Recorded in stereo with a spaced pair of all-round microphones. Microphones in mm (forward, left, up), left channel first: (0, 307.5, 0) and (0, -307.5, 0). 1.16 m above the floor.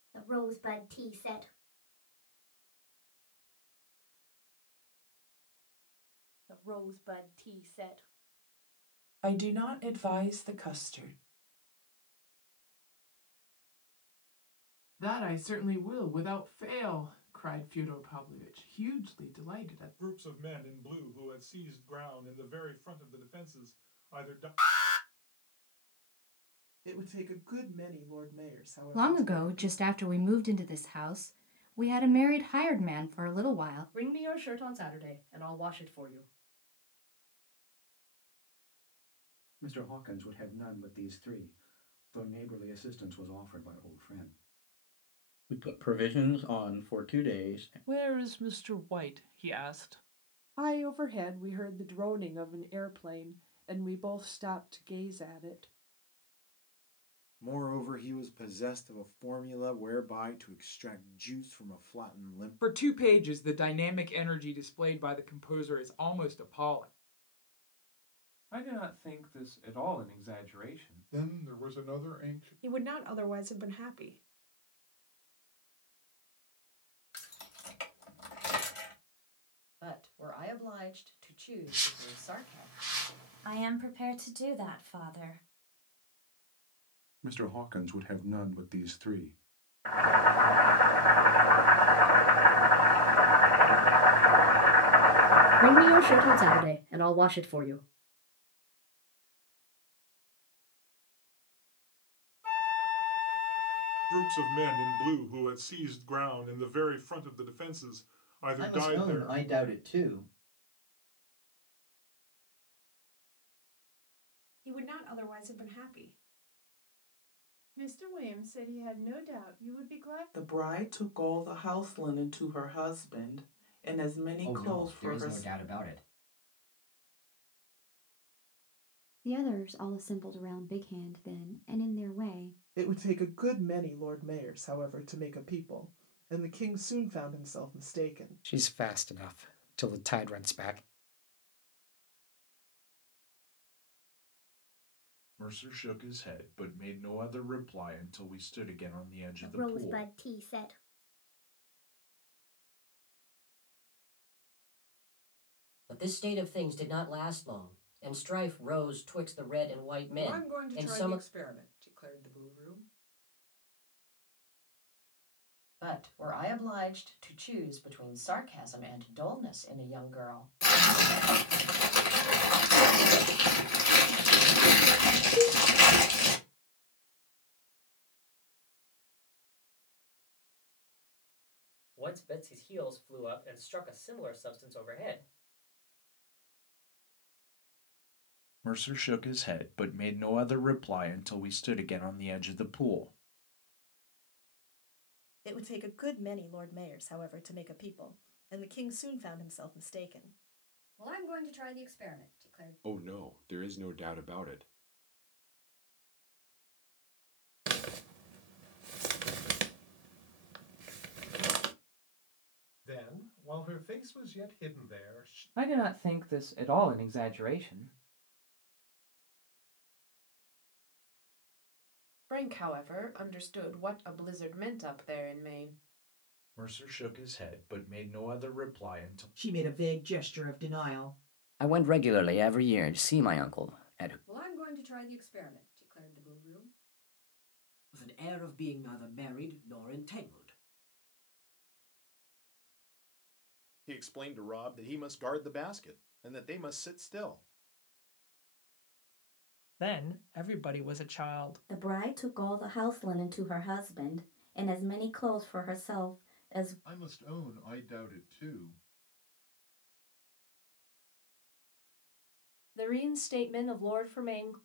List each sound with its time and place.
0.1 s a woman speaking: 30° left (ahead or behind), 2.5 m
6.5 s a woman speaking: 50° right (ahead or behind), 0.9 m
9.2 s a woman speaking: 55° right (ahead or behind), 1.2 m
15.0 s a woman speaking: 40° left (ahead or behind), 2.5 m
20.0 s a man speaking: 80° right, 1.8 m
24.6 s an alarm: 30° left (ahead or behind), 0.6 m
26.9 s a woman speaking: 40° right (ahead or behind), 0.9 m
28.9 s a woman speaking: 15° right (ahead or behind), 0.9 m
33.9 s a woman speaking: 80° right, 2 m
39.6 s a man speaking: 40° left (ahead or behind), 2 m
45.5 s a man speaking: 65° left (ahead or behind), 0.7 m
47.9 s a woman speaking: 45° right (ahead or behind), 0.5 m
50.6 s a woman speaking: 10° right (ahead or behind), 0.6 m
57.4 s a man speaking: 15° left (ahead or behind), 0.7 m
62.6 s a woman speaking: 30° left (ahead or behind), 0.7 m
68.5 s a man speaking: 5° left (ahead or behind), 2.0 m
71.1 s a man speaking: 70° right (ahead or behind), 1.9 m
72.6 s a woman speaking: 75° right (ahead or behind), 0.9 m
77.1 s keys jangling: 55° left (ahead or behind), 1.2 m
79.8 s a woman speaking: 60° right (ahead or behind), 1.3 m
81.7 s a whoosh: 70° right (ahead or behind), 1.1 m
83.5 s a woman speaking: 50° right (ahead or behind), 0.9 m
87.2 s a man speaking: 45° right (ahead or behind), 0.7 m
89.8 s boiling: 55° right (ahead or behind), 2 m
95.6 s a woman speaking: 20° right (ahead or behind), 0.5 m
102.4 s a flute: 5° left (ahead or behind), 1.0 m
104.1 s a man speaking: 30° right (ahead or behind), 0.9 m
108.6 s a man speaking: 60° right (ahead or behind), 1.6 m
114.7 s a woman speaking: 40° right (ahead or behind), 1.9 m
117.8 s a woman speaking: 75° right (ahead or behind), 1.4 m
120.3 s a woman speaking: 60° left (ahead or behind), 1.4 m
124.4 s a man speaking: 40° left (ahead or behind), 2.5 m
129.2 s a woman speaking: 5° left (ahead or behind), 0.7 m
132.8 s a woman speaking: 65° right (ahead or behind), 0.7 m
138.4 s a man speaking: 70° left (ahead or behind), 0.6 m
145.4 s a man speaking: 25° left (ahead or behind), 1.7 m
149.4 s a woman speaking: 20° left (ahead or behind), 0.6 m
155.9 s a man speaking: 60° left (ahead or behind), 2.5 m
160.2 s a woman speaking: 65° right (ahead or behind), 1.4 m
165.8 s a woman speaking: 55° right (ahead or behind), 2 m
170.6 s tearing paper: 85° left, 1.7 m
175.4 s a cowbell: 10° right (ahead or behind), 0.8 m
182.0 s a man speaking: 15° left (ahead or behind), 2 m
188.6 s a man speaking: 55° left (ahead or behind), 0.6 m
195.4 s a woman speaking: 65° left (ahead or behind), 0.8 m
201.0 s a woman speaking: 65° right (ahead or behind), 2.5 m
202.8 s a man speaking: 10° right (ahead or behind), 0.5 m
207.7 s a man speaking: 75° right (ahead or behind), 0.7 m
212.8 s a man speaking: 75° left (ahead or behind), 2.5 m
215.6 s a man speaking: 50° right (ahead or behind), 0.6 m
222.3 s a woman speaking: 60° right (ahead or behind), 1.1 m
226.6 s a man speaking: centre (ahead or behind), 1.9 m
229.4 s a man speaking: 25° right (ahead or behind), 1.0 m
231.6 s a man speaking: 65° left (ahead or behind), 0.5 m
234.3 s a woman speaking: 25° left (ahead or behind), 2 m
237.9 s a man speaking: 30° left (ahead or behind), 1.0 m
243.9 s a man speaking: centre (ahead or behind), 0.8 m
249.8 s a woman speaking: 50° left (ahead or behind), 0.5 m
251.7 s a woman speaking: 5° left (ahead or behind), 1.5 m
256.9 s a man speaking: 70° left (ahead or behind), 2.5 m
262.8 s a woman speaking: 60° left (ahead or behind), 0.9 m